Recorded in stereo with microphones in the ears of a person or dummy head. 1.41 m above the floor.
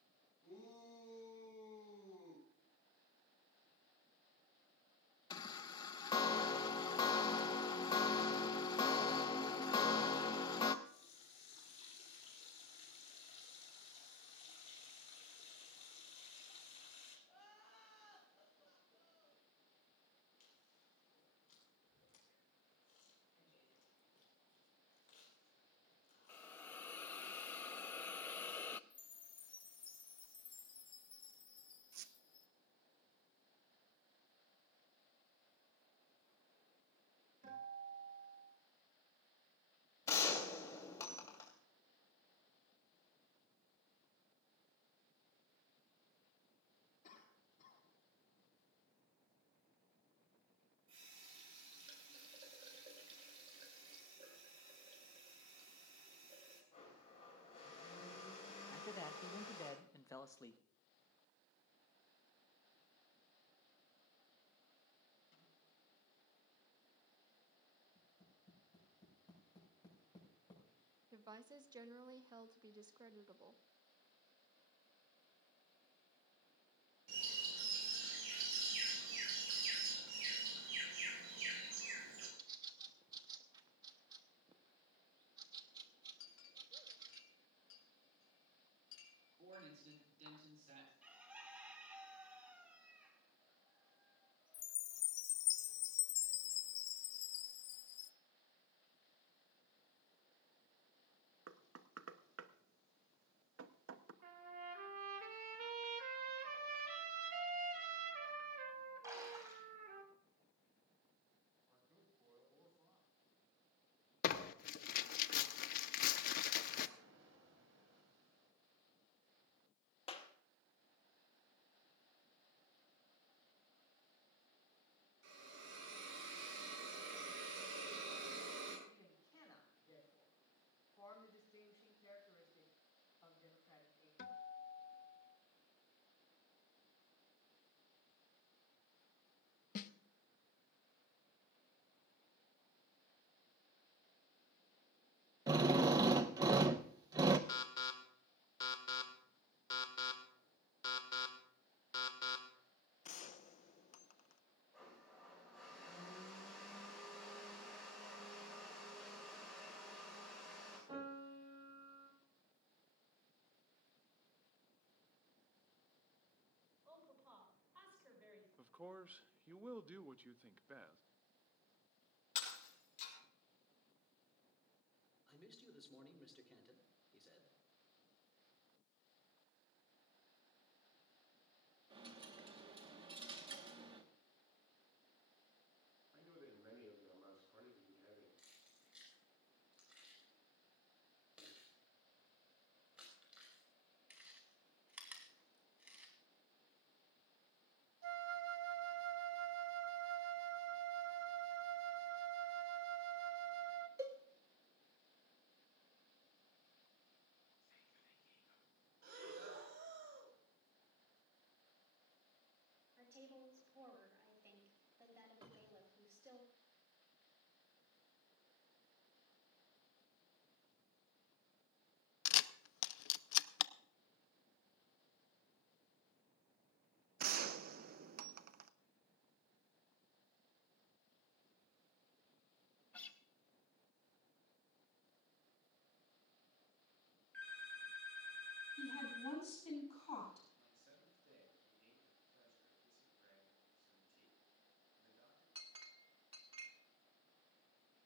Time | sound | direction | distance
0.4 | a shout | 15° left (ahead or behind) | 7 m
5.3 | a chime | 25° left (ahead or behind) | 0.9 m
10.8 | a running tap | 30° left (ahead or behind) | 3 m
17.3 | crying | centre (ahead or behind) | 9 m
20.4 | chewing | 40° left (ahead or behind) | 4 m
26.3 | a hiss | 15° left (ahead or behind) | 0.5 m
28.9 | a chime | 10° left (ahead or behind) | 0.8 m
31.9 | a squeak | 60° right (ahead or behind) | 0.7 m
37.4 | a guitar | 45° right (ahead or behind) | 7 m
40.1 | a gunshot | 20° left (ahead or behind) | 3 m
47.0 | a cough | 50° left (ahead or behind) | 7.5 m
50.9 | a running tap | 30° right (ahead or behind) | 5 m
56.7 | a blender | 30° left (ahead or behind) | 7 m
58.7 | a man speaking | 15° left (ahead or behind) | 0.9 m
65.3 | a snare drum | 50° left (ahead or behind) | 6.5 m
68.0 | tapping | 30° left (ahead or behind) | 5.5 m
71.1 | a woman speaking | 25° right (ahead or behind) | 0.8 m
77.1 | a bird | 85° right | 6 m
82.4 | a bird | 20° right (ahead or behind) | 1.0 m
86.2 | a clink | 75° left (ahead or behind) | 3.5 m
89.4 | a man speaking | 35° right (ahead or behind) | 9 m
91.0 | a bird | 5° right (ahead or behind) | 2.0 m
94.5 | a chime | 65° left (ahead or behind) | 0.8 m
101.5 | knocking | 85° right | 0.9 m
104.2 | a trumpet | 45° right (ahead or behind) | 2.5 m
109.0 | a splash | 20° right (ahead or behind) | 4.5 m
111.7 | a man speaking | 10° right (ahead or behind) | 5 m
114.2 | tearing paper | 50° left (ahead or behind) | 0.9 m
117.0 | an explosion | 75° right (ahead or behind) | 8 m
120.1 | a clap | 25° left (ahead or behind) | 1.1 m
125.2 | a hiss | 80° right | 10 m
128.9 | a man speaking | 20° left (ahead or behind) | 5 m
134.2 | a guitar | 50° left (ahead or behind) | 1.2 m
139.8 | a snare drum | 50° left (ahead or behind) | 0.7 m
145.5 | a drill | 20° right (ahead or behind) | 0.8 m
147.5 | an alarm | 25° left (ahead or behind) | 1.7 m
153.0 | a gunshot | 35° left (ahead or behind) | 0.6 m
154.7 | a blender | centre (ahead or behind) | 6 m
160.9 | a piano | 30° right (ahead or behind) | 9.5 m
166.8 | a woman speaking | 5° right (ahead or behind) | 6.5 m
168.6 | a man speaking | 5° right (ahead or behind) | 0.6 m
172.3 | breaking glass | 50° left (ahead or behind) | 5.5 m
175.3 | a man speaking | 5° left (ahead or behind) | 3.5 m
181.9 | a dropped coin | 30° right (ahead or behind) | 1.3 m
186.1 | a man speaking | 20° right (ahead or behind) | 10 m
188.4 | keys jangling | 5° right (ahead or behind) | 5.5 m
194.1 | chewing | 10° right (ahead or behind) | 3 m
198.0 | a flute | 75° right (ahead or behind) | 0.5 m
204.0 | a cowbell | 15° right (ahead or behind) | 1.5 m
207.6 | whispering | 45° left (ahead or behind) | 0.9 m
209.0 | breathing | 60° right (ahead or behind) | 3.5 m
213.0 | a woman speaking | 10° right (ahead or behind) | 6.5 m
215.4 | a cupboard door | 25° right (ahead or behind) | 2.5 m
222.2 | a camera shutter | 75° left (ahead or behind) | 0.5 m
227.2 | a gunshot | 55° right (ahead or behind) | 0.7 m
232.9 | a guitar | 10° left (ahead or behind) | 0.9 m
237.3 | a phone ringing | 5° left (ahead or behind) | 6.5 m
238.8 | a woman speaking | 30° left (ahead or behind) | 9 m
240.6 | a man speaking | 50° right (ahead or behind) | 7 m
245.6 | a clink | 35° right (ahead or behind) | 1.1 m